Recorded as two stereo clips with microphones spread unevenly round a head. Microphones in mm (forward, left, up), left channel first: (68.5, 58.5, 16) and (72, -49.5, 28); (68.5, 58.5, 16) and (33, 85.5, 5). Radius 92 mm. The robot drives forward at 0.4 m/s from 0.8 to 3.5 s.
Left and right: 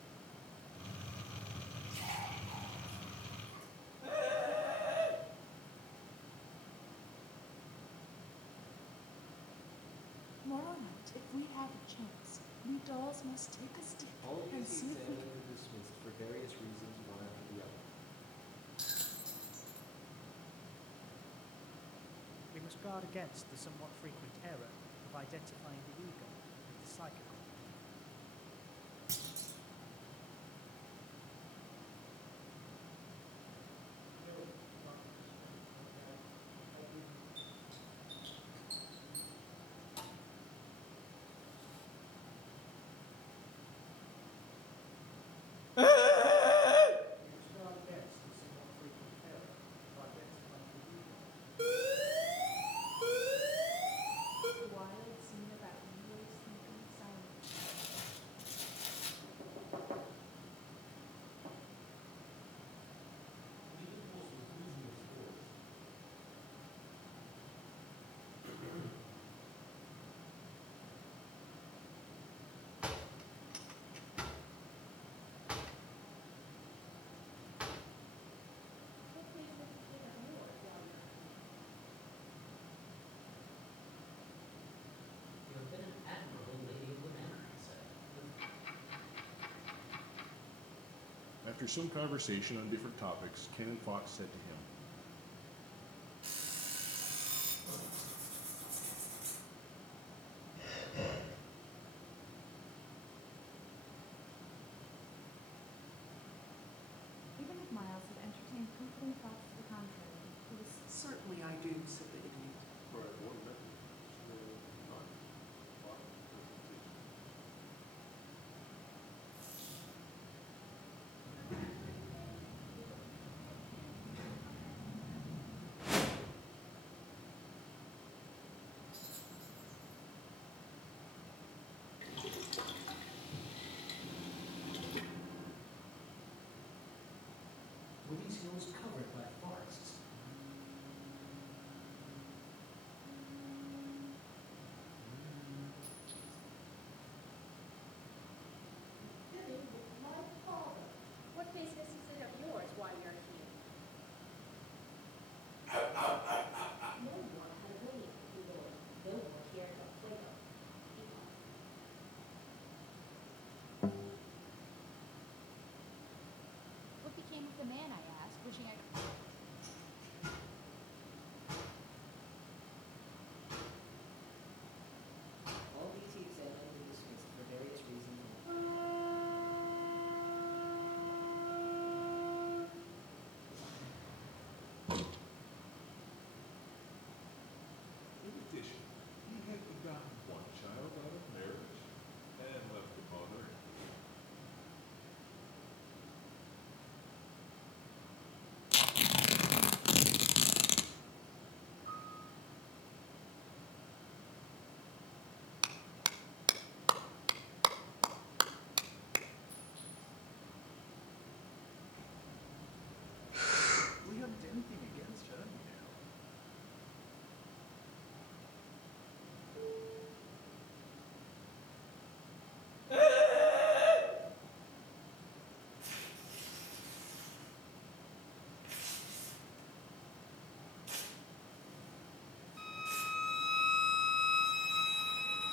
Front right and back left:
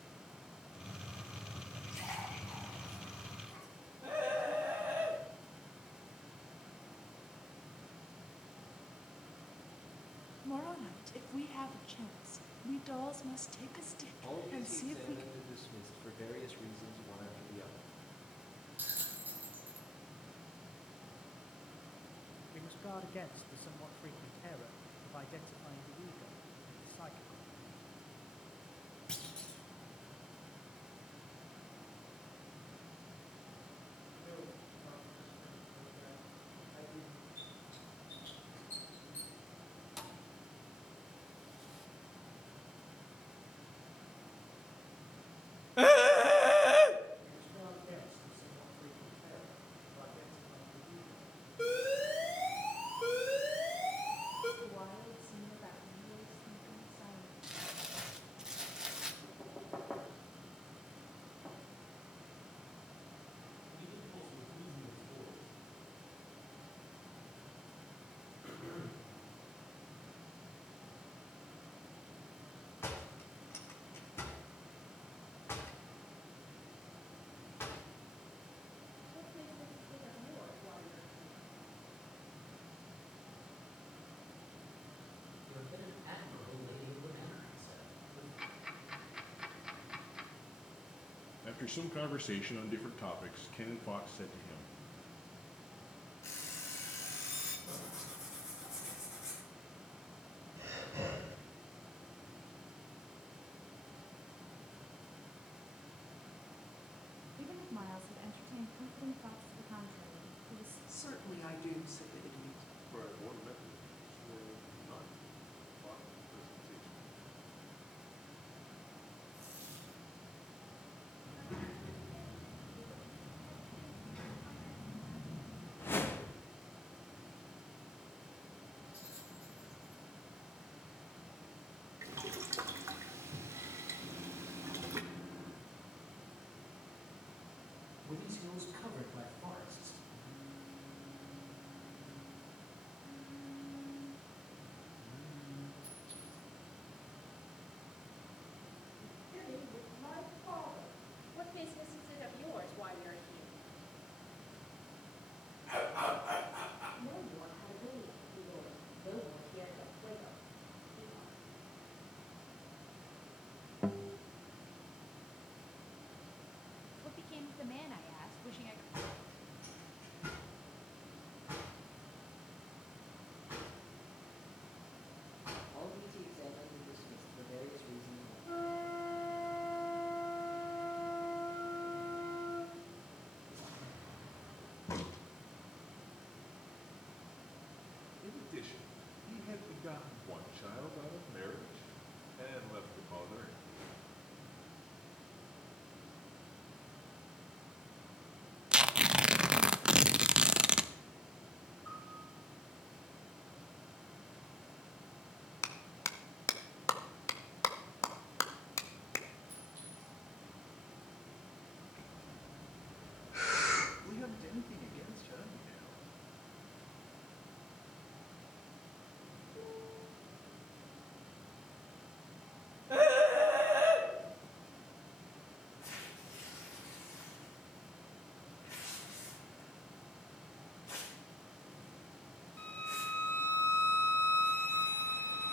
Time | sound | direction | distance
1.9 | a splash | 75° right | 8.5 m
4.0 | a scream | 160° right | 2 m
10.4 | a woman speaking | 45° left | 1.3 m
14.2 | a man speaking | 25° left | 1.9 m
18.8 | a bell | 175° right | 0.8 m
22.5 | a man speaking | 15° left | 0.8 m
29.1 | a clunk | 70° right | 0.8 m
34.1 | a woman speaking | 85° right | 4.5 m
37.4 | a squeak | 115° right | 6 m
40.0 | a thud | 55° left | 2 m
45.8 | a scream | 70° left | 1.0 m
47.2 | a man speaking | 165° right | 4 m
51.6 | an alarm | 125° right | 1.9 m
54.6 | a woman speaking | 20° left | 1.6 m
57.4 | crumpling | 70° left | 1.9 m
59.2 | knocking | 130° right | 1.8 m
63.7 | a man speaking | 125° right | 5.5 m
68.4 | throat clearing | 130° right | 3.5 m
72.8 | a door slam | 10° right | 2 m
79.1 | a woman speaking | 140° right | 1.8 m
85.5 | a man speaking | 165° left | 6 m
88.4 | ticking | 70° left | 1.9 m
91.4 | a man speaking | 110° right | 0.9 m
96.2 | an alarm clock | 50° right | 2 m
97.7 | tearing paper | 75° right | 7.5 m
100.6 | breathing | 125° left | 4 m
107.4 | a woman speaking | 170° left | 1.2 m
110.9 | a woman speaking | 20° right | 3 m
112.9 | a man speaking | 45° left | 2 m
119.3 | a dropped coin | 150° right | 1.5 m
121.2 | a child speaking | 20° left | 2.5 m
125.8 | a whoosh | straight ahead | 1.3 m
128.9 | a bell | 110° right | 9 m
132.0 | boiling | 145° left | 0.7 m
134.0 | a gunshot | 90° right | 3.5 m
138.0 | a man speaking | 170° left | 3.5 m
140.1 | singing | 60° right | 0.9 m
145.8 | a clink | 115° right | 7.5 m
149.0 | a woman speaking | 110° right | 8 m
151.3 | a woman speaking | 25° right | 3.5 m
155.7 | a dog barking | 140° right | 5.5 m
157.0 | a woman speaking | 80° right | 5 m
163.8 | a guitar | 50° left | 0.7 m
167.0 | a woman speaking | 130° right | 0.6 m
168.9 | a door slam | 150° right | 6.5 m
175.7 | a man speaking | 95° right | 2 m
178.4 | a flute | 55° right | 2 m
183.5 | an explosion | 160° left | 3.5 m
184.9 | a crack | 50° right | 1.0 m
188.2 | a man speaking | 85° left | 1.8 m
193.6 | a whoosh | 145° right | 2 m
198.7 | tearing paper | 80° left | 0.6 m
201.8 | a piano | 110° right | 6.5 m
205.6 | a clap | 40° right | 0.6 m
209.5 | a clink | 165° right | 4 m
211.9 | breathing | 75° right | 6 m
214.0 | a man speaking | 30° left | 2 m
219.5 | a piano | 70° right | 3 m
222.9 | a scream | 140° left | 3.5 m
225.8 | tearing paper | 85° right | 3 m
232.6 | a violin | 5° left | 1.5 m